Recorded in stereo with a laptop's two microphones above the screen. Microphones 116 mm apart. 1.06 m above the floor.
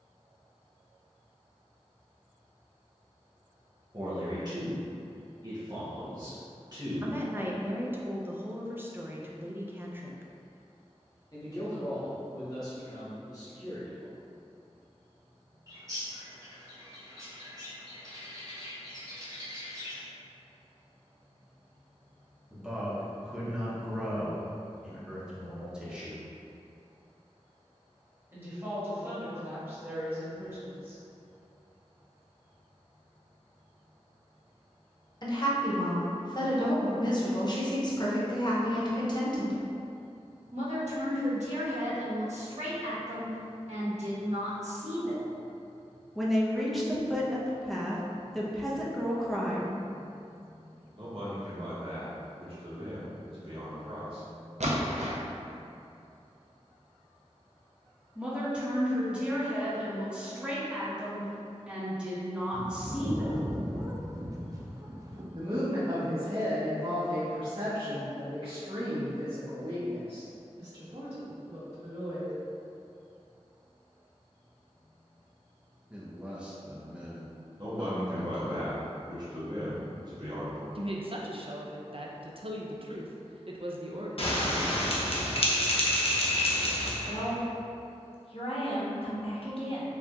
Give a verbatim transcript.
Corollary two. It follows. two. On that night, Mary told the whole of her story to Lady Cantrip. And to gild it all would thus become the security hole. The bug could not grow in Earth's normal tissue. And to fall to thunderclaps there is impertinence. And happy, Mom. Fleda don't look miserable. She seems perfectly happy and contented. Mother turned her dear head and looked straight at them and did not see them. When they reached the foot of the path, the peasant girl cried, "Nobody can buy that which to them is beyond price." Mother turned her dear head and looked straight at them and did not see them. The movement of his head involved a perception of extreme physical weakness. Mister Thornton looked annoyed. In less than a minute. Nobody can buy that which to them is beyond price. He made such a show of it that, to tell you the truth, it was the organ. Well, here I am, come back again.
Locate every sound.
3.9 s a man speaking: 35° right (ahead or behind), 1.0 m
7.0 s a woman speaking: 20° right (ahead or behind), 0.5 m
11.3 s a man speaking: 35° left (ahead or behind), 0.8 m
15.7 s a bird: 35° right (ahead or behind), 1.8 m
22.5 s a man speaking: 5° right (ahead or behind), 1.4 m
28.3 s a woman speaking: 20° right (ahead or behind), 1.0 m
35.2 s a woman speaking: 40° left (ahead or behind), 0.7 m
40.5 s a woman speaking: 75° right (ahead or behind), 1.3 m
46.1 s a woman speaking: centre (ahead or behind), 0.8 m
51.0 s a man speaking: 50° right (ahead or behind), 1.4 m
54.6 s a splash: 75° right (ahead or behind), 0.6 m
58.1 s a woman speaking: 10° right (ahead or behind), 1.4 m
62.5 s a bird: 30° right (ahead or behind), 0.6 m
65.3 s a woman speaking: 55° right (ahead or behind), 1.2 m
70.6 s a woman speaking: 65° right (ahead or behind), 1.7 m
75.9 s a man speaking: 10° right (ahead or behind), 0.5 m
77.6 s a man speaking: 40° right (ahead or behind), 0.8 m
80.8 s a woman speaking: 50° right (ahead or behind), 0.6 m
84.2 s a bell: 55° left (ahead or behind), 0.7 m
87.0 s a woman speaking: 55° left (ahead or behind), 0.7 m